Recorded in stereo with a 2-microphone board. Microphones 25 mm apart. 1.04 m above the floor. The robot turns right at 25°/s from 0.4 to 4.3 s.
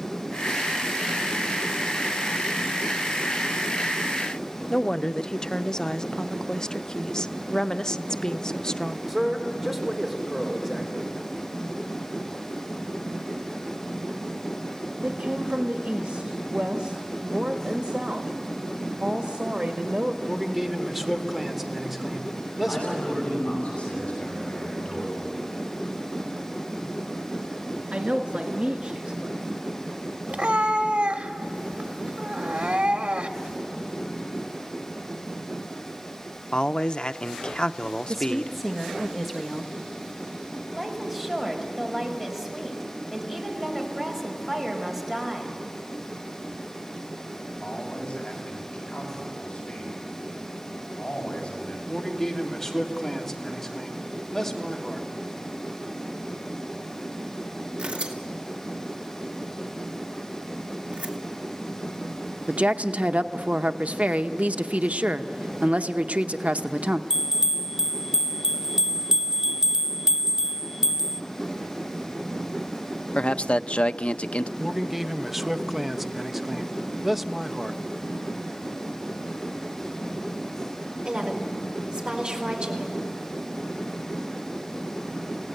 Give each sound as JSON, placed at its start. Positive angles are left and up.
{"t": 4.7, "sound": "a woman speaking", "side_deg": 30, "distance_m": 0.5}
{"t": 9.1, "sound": "a man speaking", "side_deg": -20, "distance_m": 4.0}
{"t": 15.0, "sound": "a woman speaking", "side_deg": -60, "distance_m": 1.5}
{"t": 20.2, "sound": "a man speaking", "side_deg": -20, "distance_m": 2.5}
{"t": 22.7, "sound": "a man speaking", "side_deg": 40, "distance_m": 9.5}
{"t": 27.9, "sound": "a man speaking", "side_deg": -45, "distance_m": 1.6}
{"t": 30.3, "sound": "a cat meowing", "side_deg": -65, "distance_m": 1.7}
{"t": 36.5, "sound": "a man speaking", "side_deg": 40, "distance_m": 0.6}
{"t": 38.1, "sound": "a woman speaking", "side_deg": -5, "distance_m": 1.4}
{"t": 40.7, "sound": "a woman speaking", "side_deg": -20, "distance_m": 5.0}
{"t": 47.6, "sound": "a man speaking", "side_deg": 35, "distance_m": 8.0}
{"t": 51.9, "sound": "a man speaking", "side_deg": 5, "distance_m": 3.0}
{"t": 57.8, "sound": "tearing paper", "side_deg": -70, "distance_m": 2.5}
{"t": 62.5, "sound": "a woman speaking", "side_deg": -60, "distance_m": 0.7}
{"t": 67.1, "sound": "a bell", "side_deg": -25, "distance_m": 1.0}
{"t": 73.2, "sound": "a man speaking", "side_deg": 50, "distance_m": 0.5}
{"t": 74.6, "sound": "a man speaking", "side_deg": -15, "distance_m": 0.7}
{"t": 81.0, "sound": "a woman speaking", "side_deg": -55, "distance_m": 4.5}